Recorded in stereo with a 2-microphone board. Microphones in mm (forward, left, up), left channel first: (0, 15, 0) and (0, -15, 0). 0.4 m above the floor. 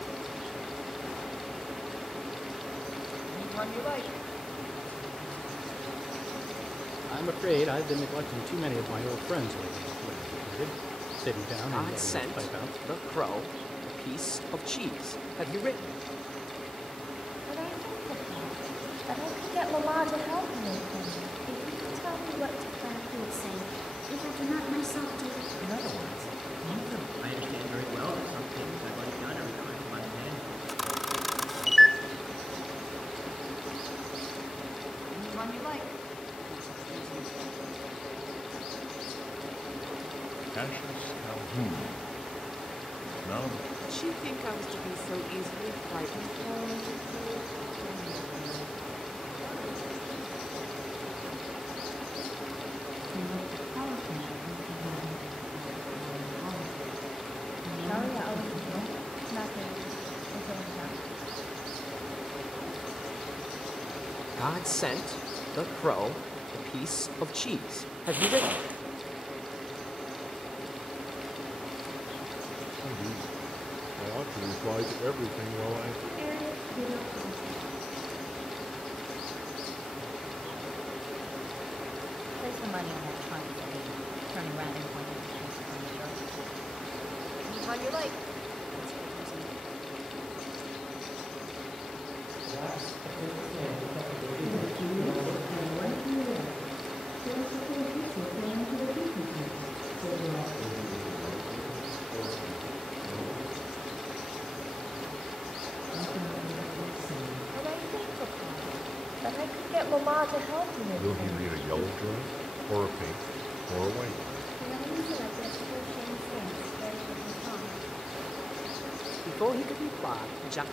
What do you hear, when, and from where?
3.3 s a woman speaking: 55° left (ahead or behind), 2.5 m
7.1 s a man speaking: 10° left (ahead or behind), 0.9 m
11.7 s a man speaking: 20° left (ahead or behind), 0.8 m
17.5 s a woman speaking: 5° right (ahead or behind), 3.5 m
23.1 s a woman speaking: 15° left (ahead or behind), 5 m
25.6 s a man speaking: centre (ahead or behind), 2.5 m
27.2 s a man speaking: 50° right (ahead or behind), 4.5 m
30.7 s a camera shutter: centre (ahead or behind), 1.0 m
35.1 s a woman speaking: 25° left (ahead or behind), 3.5 m
40.5 s a man speaking: 55° left (ahead or behind), 1.5 m
43.8 s a woman speaking: 20° left (ahead or behind), 0.9 m
46.4 s a woman speaking: 30° right (ahead or behind), 3 m
53.1 s a woman speaking: 50° right (ahead or behind), 3 m
57.9 s a woman speaking: 35° left (ahead or behind), 2.0 m
64.4 s a man speaking: 20° left (ahead or behind), 1.0 m
68.1 s crumpling: 65° right (ahead or behind), 2.5 m
72.8 s a man speaking: 30° right (ahead or behind), 0.9 m
76.0 s a woman speaking: 30° right (ahead or behind), 8.5 m
82.4 s a woman speaking: 45° right (ahead or behind), 2 m
87.4 s a woman speaking: 20° right (ahead or behind), 1.5 m
92.5 s a man speaking: 30° right (ahead or behind), 9 m
94.4 s a woman speaking: 60° left (ahead or behind), 5.5 m
100.5 s a man speaking: centre (ahead or behind), 8 m
105.9 s a woman speaking: 40° right (ahead or behind), 5 m
107.5 s a woman speaking: 45° right (ahead or behind), 2 m
111.0 s a man speaking: 40° right (ahead or behind), 1.2 m
114.6 s a woman speaking: 40° left (ahead or behind), 1.7 m
119.2 s a man speaking: 20° left (ahead or behind), 0.9 m